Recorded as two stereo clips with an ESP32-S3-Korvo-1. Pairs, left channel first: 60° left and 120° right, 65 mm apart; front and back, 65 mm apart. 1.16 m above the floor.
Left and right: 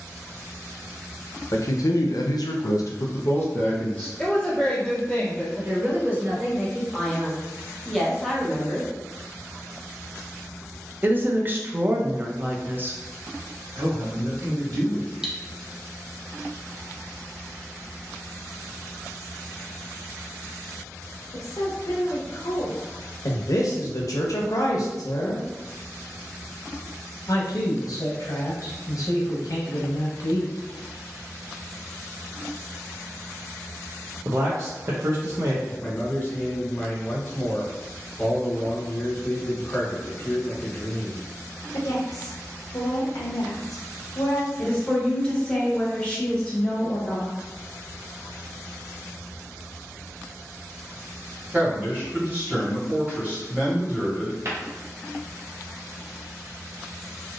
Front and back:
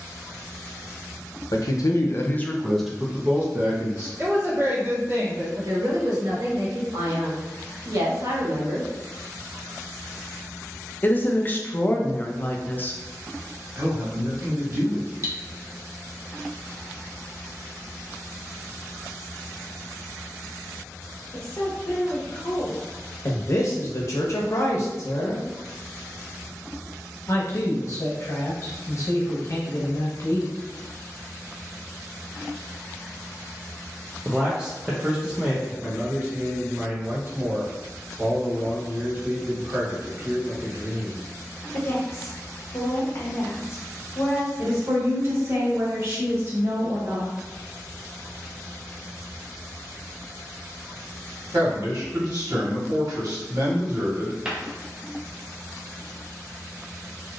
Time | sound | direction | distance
1.5 | a man speaking | 20° left | 0.7 m
4.2 | a woman speaking | 140° left | 1.3 m
5.5 | a woman speaking | straight behind | 1.3 m
6.9 | a man speaking | 150° left | 1.1 m
11.0 | a woman speaking | 60° right | 0.5 m
13.8 | a man speaking | 130° right | 1.9 m
15.2 | cutlery clinking | 165° left | 0.7 m
21.3 | a woman speaking | 50° left | 0.8 m
23.2 | a man speaking | 40° left | 0.8 m
27.3 | a man speaking | 40° left | 1.0 m
34.2 | a man speaking | 110° right | 0.6 m
35.7 | a man speaking | 120° left | 1.1 m
41.7 | a woman speaking | 45° left | 0.8 m
44.6 | a woman speaking | 135° left | 1.4 m
51.5 | a man speaking | 175° right | 1.4 m
54.5 | a cupboard door | 110° right | 0.7 m